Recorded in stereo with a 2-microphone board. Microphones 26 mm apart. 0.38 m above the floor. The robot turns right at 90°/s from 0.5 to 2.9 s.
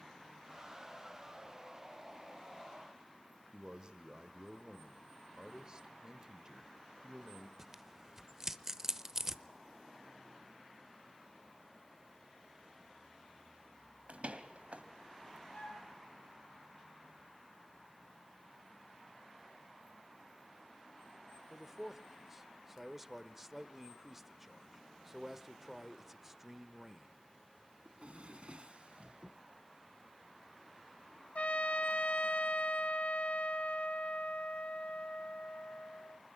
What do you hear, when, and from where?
3.5 s a man speaking: 35° right (ahead or behind), 1.6 m
7.6 s tearing paper: 20° right (ahead or behind), 0.8 m
14.1 s a door slam: 65° right (ahead or behind), 1.7 m
15.5 s a flute: 85° left, 9 m
21.5 s a man speaking: 15° right (ahead or behind), 1.0 m
27.9 s a drawer: 55° right (ahead or behind), 1.2 m
31.4 s a trumpet: 70° left (ahead or behind), 0.6 m